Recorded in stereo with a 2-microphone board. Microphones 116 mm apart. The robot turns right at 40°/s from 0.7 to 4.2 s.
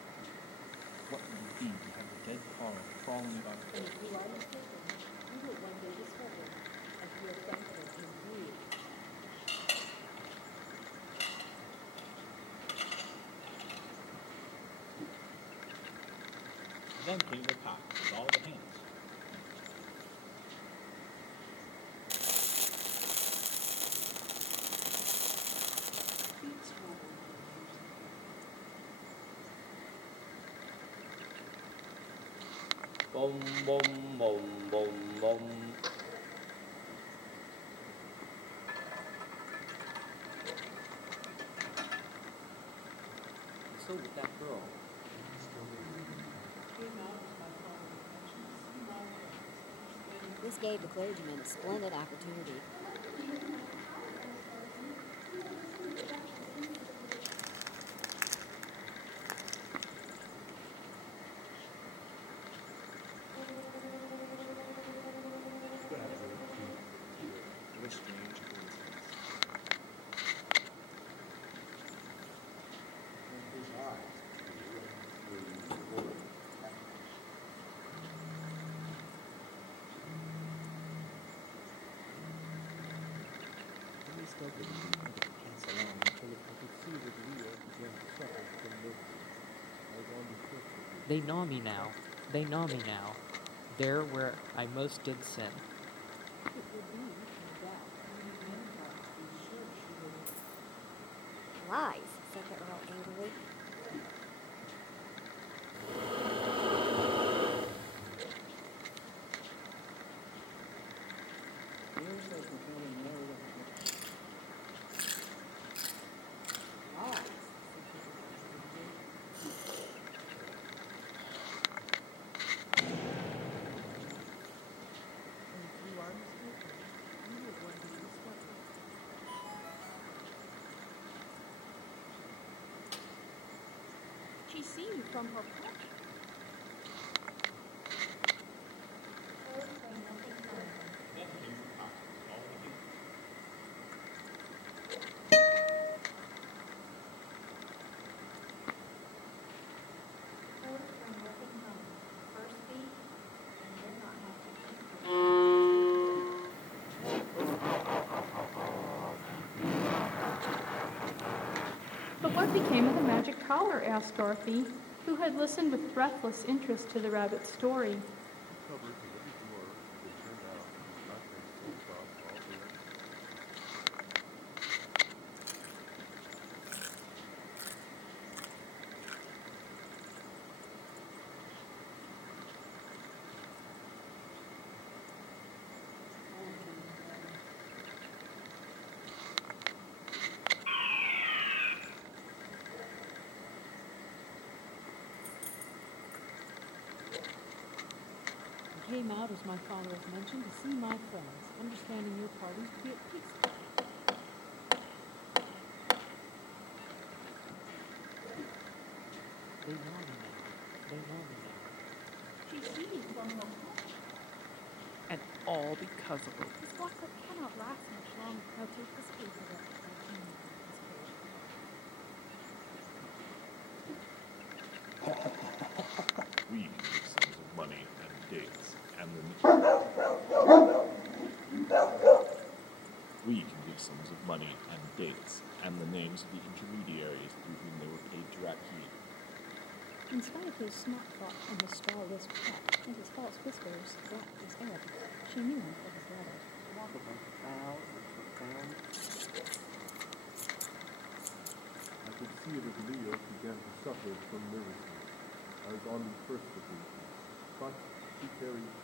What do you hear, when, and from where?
1.1 s a man speaking: 30° left, 1.6 m; by 3.6 s 130° left, 1.6 m
3.7 s a woman speaking: 75° left (ahead or behind), 1.9 m; by 8.6 s 85° left, 1.9 m
8.7 s dishes clattering: 70° left (ahead or behind), 5 m
17.0 s a man speaking: 70° left (ahead or behind), 1.8 m
22.1 s frying: 60° right (ahead or behind), 1.3 m
26.4 s a woman speaking: 5° left (ahead or behind), 3.5 m
33.1 s singing: 75° right (ahead or behind), 0.7 m
35.8 s a door slam: 35° right (ahead or behind), 1.4 m
38.5 s a rattle: 35° right (ahead or behind), 1.5 m
43.7 s a man speaking: 50° right (ahead or behind), 1.6 m
45.1 s a man speaking: 65° right (ahead or behind), 8 m
46.6 s a woman speaking: 90° right, 6 m
50.4 s a woman speaking: 55° left (ahead or behind), 0.6 m
52.7 s a woman speaking: 40° right (ahead or behind), 9 m
57.2 s crumpling: 25° right (ahead or behind), 1.3 m
63.3 s a violin: 55° left (ahead or behind), 3 m
65.8 s a man speaking: 75° right (ahead or behind), 3.5 m
67.8 s a man speaking: 80° left, 1.6 m
73.3 s a man speaking: 30° right (ahead or behind), 3.5 m
75.7 s tapping: 60° left (ahead or behind), 2 m
77.9 s a phone buzzing: 50° right (ahead or behind), 5 m
84.1 s a man speaking: 80° right, 0.9 m
86.5 s a man speaking: 50° right (ahead or behind), 0.6 m
91.1 s a man speaking: 45° left (ahead or behind), 0.5 m
96.5 s a woman speaking: 65° left (ahead or behind), 0.5 m
98.1 s a woman speaking: 55° left (ahead or behind), 3.5 m
100.3 s a dropped coin: 15° right (ahead or behind), 1.9 m
101.6 s a woman speaking: centre (ahead or behind), 0.9 m
105.7 s breathing: 45° right (ahead or behind), 1.2 m
112.0 s a man speaking: 65° left (ahead or behind), 2.5 m
113.8 s chewing: 50° right (ahead or behind), 3 m
116.8 s a woman speaking: 65° right (ahead or behind), 2.5 m
119.3 s a gasp: 40° right (ahead or behind), 7.5 m
122.8 s an explosion: 20° left (ahead or behind), 10 m
125.5 s a woman speaking: 20° left (ahead or behind), 1.6 m
129.2 s a ringtone: 50° right (ahead or behind), 5.5 m
132.9 s a snare drum: 80° right, 3 m
134.5 s a woman speaking: 60° left (ahead or behind), 1.0 m
139.3 s a woman speaking: 80° right, 6.5 m
141.1 s a man speaking: 65° right (ahead or behind), 5 m
145.3 s a guitar: 75° left (ahead or behind), 0.6 m
150.5 s a woman speaking: 10° right (ahead or behind), 6.5 m
155.0 s a violin: 45° left (ahead or behind), 1.0 m
156.5 s laughter: 10° left (ahead or behind), 0.8 m
162.2 s a woman speaking: 20° right (ahead or behind), 1.9 m
168.5 s a man speaking: 35° right (ahead or behind), 0.8 m
175.4 s chewing: 20° right (ahead or behind), 1.2 m
186.3 s a woman speaking: 20° right (ahead or behind), 4.5 m
190.7 s a fire alarm: 75° right (ahead or behind), 2.5 m
195.1 s keys jangling: 70° right (ahead or behind), 3.5 m
198.7 s a woman speaking: 55° right (ahead or behind), 0.6 m
203.4 s hammering: 35° right (ahead or behind), 0.9 m
209.6 s a man speaking: 75° right (ahead or behind), 1.2 m
212.5 s a woman speaking: 70° right (ahead or behind), 3.5 m
215.1 s a woman speaking: 10° left (ahead or behind), 0.6 m
216.6 s a woman speaking: 15° left (ahead or behind), 0.5 m
218.6 s a woman speaking: 20° left (ahead or behind), 1.7 m
225.0 s laughter: 70° left (ahead or behind), 0.7 m
226.5 s a man speaking: 10° right (ahead or behind), 2 m
229.4 s a dog barking: 25° left (ahead or behind), 1.2 m
233.2 s a man speaking: 50° left (ahead or behind), 1.0 m
240.1 s a woman speaking: 50° left (ahead or behind), 0.7 m
246.7 s a man speaking: 15° left (ahead or behind), 1.2 m
248.9 s scissors: 55° left (ahead or behind), 1.0 m
252.0 s a man speaking: 20° right (ahead or behind), 1.3 m